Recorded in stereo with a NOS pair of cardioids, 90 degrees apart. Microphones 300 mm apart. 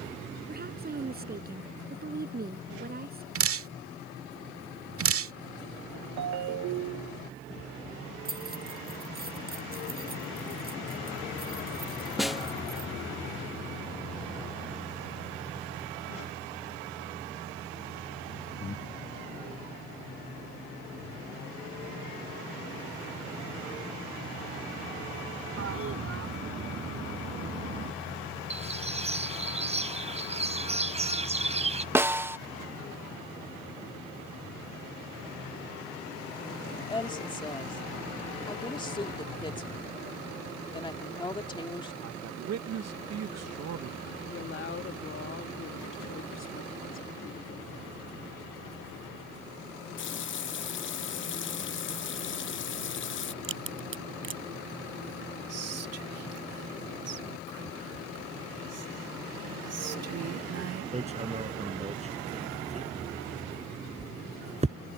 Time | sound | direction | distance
0.5 | a woman speaking | 30° right | ?
3.4 | dripping | 50° right | ?
6.2 | a ringtone | 65° right | ?
8.2 | keys jangling | 30° right | ?
12.2 | a snare drum | straight ahead | ?
18.6 | breathing | 25° left | ?
25.6 | a toilet flushing | 50° right | ?
28.5 | a bird | 20° right | ?
31.9 | a snare drum | 10° right | ?
36.9 | a woman speaking | 15° left | ?
42.0 | a man speaking | 60° right | ?
44.3 | a woman speaking | 45° left | ?
50.0 | a running tap | 40° left | ?
53.4 | a crack | 45° right | ?
55.5 | whispering | 60° right | ?
60.9 | hammering | 20° right | ?